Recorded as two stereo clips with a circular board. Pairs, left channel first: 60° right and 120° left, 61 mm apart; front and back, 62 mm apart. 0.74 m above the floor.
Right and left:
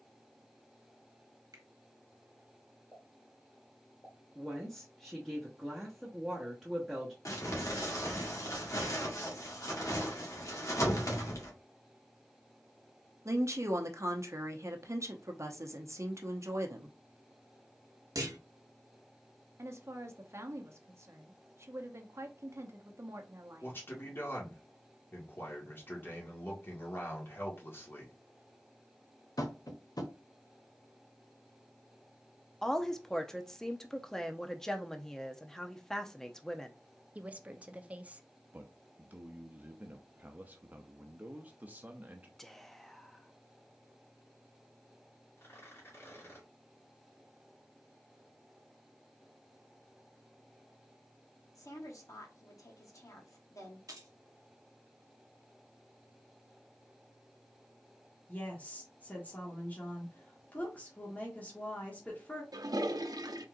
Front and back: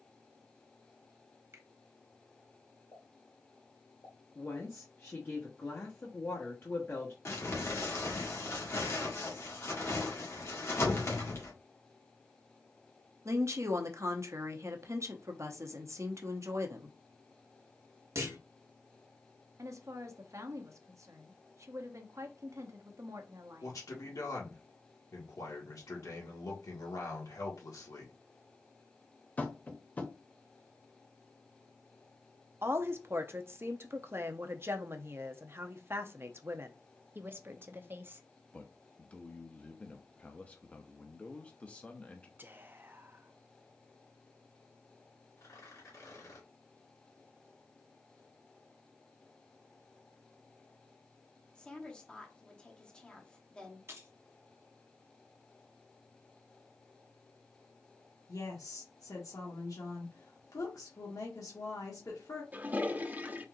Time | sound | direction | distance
1.5 | a finger snap | 135° left | 1.2 m
2.9 | a pop | 5° right | 1.2 m
4.3 | a woman speaking | 30° left | 1.1 m
7.2 | crumpling | 40° right | 1.6 m
13.2 | a woman speaking | 150° left | 0.8 m
18.1 | a clunk | 140° left | 1.1 m
19.6 | a woman speaking | 155° left | 0.9 m
23.6 | a man speaking | 10° right | 1.9 m
29.4 | tapping | 65° right | 0.9 m
32.6 | a woman speaking | 140° right | 0.7 m
37.1 | a woman speaking | 170° left | 0.6 m
38.5 | a man speaking | 60° left | 0.6 m
42.4 | whispering | 145° right | 0.6 m
45.4 | tearing paper | 20° right | 2 m
51.5 | a woman speaking | 75° right | 1.3 m
53.9 | keys jangling | 135° left | 1.3 m
58.3 | a woman speaking | straight ahead | 1.6 m
62.5 | a toilet flushing | 115° left | 0.5 m